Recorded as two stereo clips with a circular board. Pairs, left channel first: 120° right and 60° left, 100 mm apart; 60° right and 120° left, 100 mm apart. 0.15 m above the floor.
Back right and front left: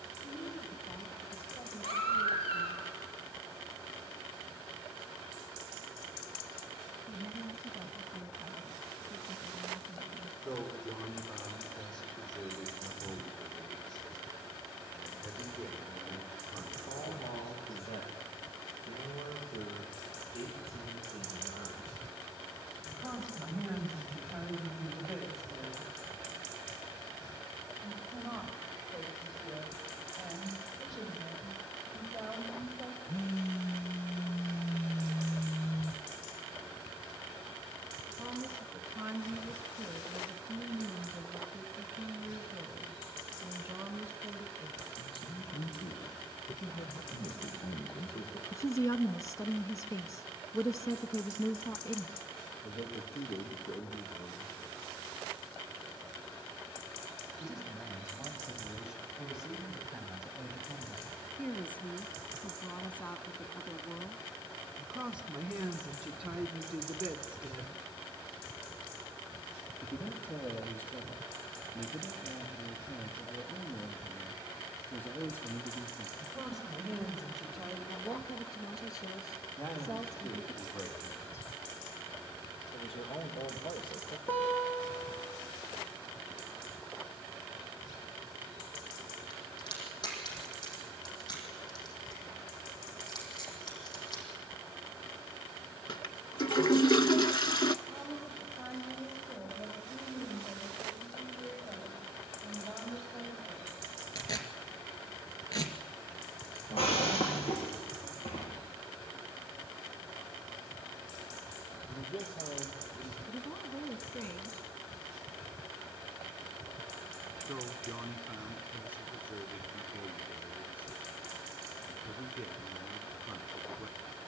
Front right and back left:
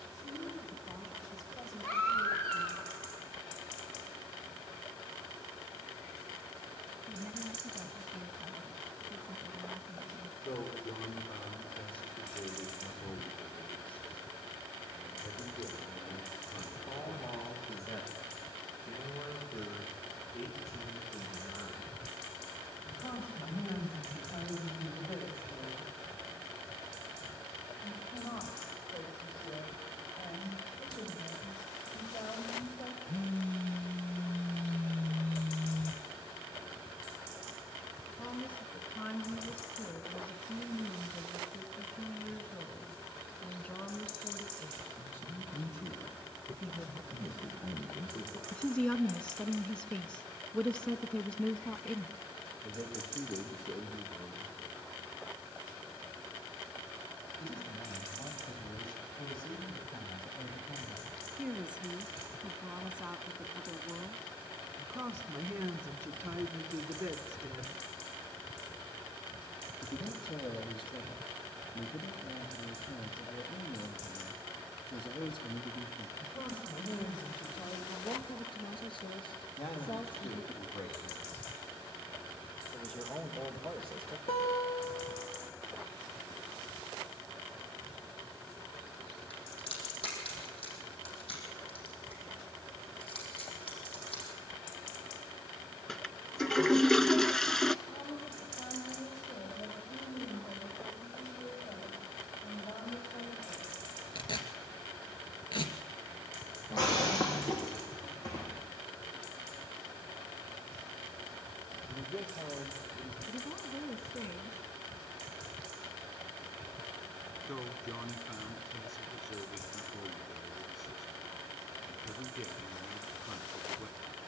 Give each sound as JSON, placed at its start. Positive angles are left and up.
{"t": 0.1, "sound": "a woman speaking", "azimuth_deg": -120, "distance_m": 7.5}
{"t": 1.8, "sound": "a baby crying", "azimuth_deg": -130, "distance_m": 7.0}
{"t": 7.1, "sound": "a woman speaking", "azimuth_deg": 70, "distance_m": 1.2}
{"t": 10.4, "sound": "a man speaking", "azimuth_deg": -40, "distance_m": 6.5}
{"t": 16.8, "sound": "a man speaking", "azimuth_deg": -115, "distance_m": 9.5}
{"t": 22.9, "sound": "a woman speaking", "azimuth_deg": -30, "distance_m": 10.0}
{"t": 27.8, "sound": "a woman speaking", "azimuth_deg": -30, "distance_m": 6.5}
{"t": 33.1, "sound": "a phone buzzing", "azimuth_deg": -105, "distance_m": 1.2}
{"t": 38.1, "sound": "a woman speaking", "azimuth_deg": 5, "distance_m": 1.6}
{"t": 45.0, "sound": "a man speaking", "azimuth_deg": -125, "distance_m": 5.5}
{"t": 48.5, "sound": "a woman speaking", "azimuth_deg": -130, "distance_m": 1.2}
{"t": 52.6, "sound": "a man speaking", "azimuth_deg": -145, "distance_m": 3.5}
{"t": 57.4, "sound": "a man speaking", "azimuth_deg": -25, "distance_m": 5.5}
{"t": 61.4, "sound": "a woman speaking", "azimuth_deg": -175, "distance_m": 1.2}
{"t": 64.8, "sound": "a woman speaking", "azimuth_deg": 120, "distance_m": 1.0}
{"t": 69.8, "sound": "a man speaking", "azimuth_deg": -60, "distance_m": 3.0}
{"t": 76.2, "sound": "a woman speaking", "azimuth_deg": -30, "distance_m": 4.5}
{"t": 77.9, "sound": "a woman speaking", "azimuth_deg": -75, "distance_m": 2.5}
{"t": 79.6, "sound": "a man speaking", "azimuth_deg": -55, "distance_m": 6.0}
{"t": 82.7, "sound": "a man speaking", "azimuth_deg": -145, "distance_m": 4.0}
{"t": 84.3, "sound": "a guitar", "azimuth_deg": -50, "distance_m": 5.0}
{"t": 89.3, "sound": "a crack", "azimuth_deg": -80, "distance_m": 5.5}
{"t": 95.9, "sound": "a toilet flushing", "azimuth_deg": -145, "distance_m": 0.6}
{"t": 97.8, "sound": "a woman speaking", "azimuth_deg": -25, "distance_m": 7.5}
{"t": 104.2, "sound": "tearing paper", "azimuth_deg": -80, "distance_m": 2.0}
{"t": 106.7, "sound": "breaking glass", "azimuth_deg": -110, "distance_m": 6.5}
{"t": 111.9, "sound": "a man speaking", "azimuth_deg": -130, "distance_m": 4.0}
{"t": 113.3, "sound": "a woman speaking", "azimuth_deg": -80, "distance_m": 1.6}
{"t": 117.5, "sound": "a man speaking", "azimuth_deg": 35, "distance_m": 1.0}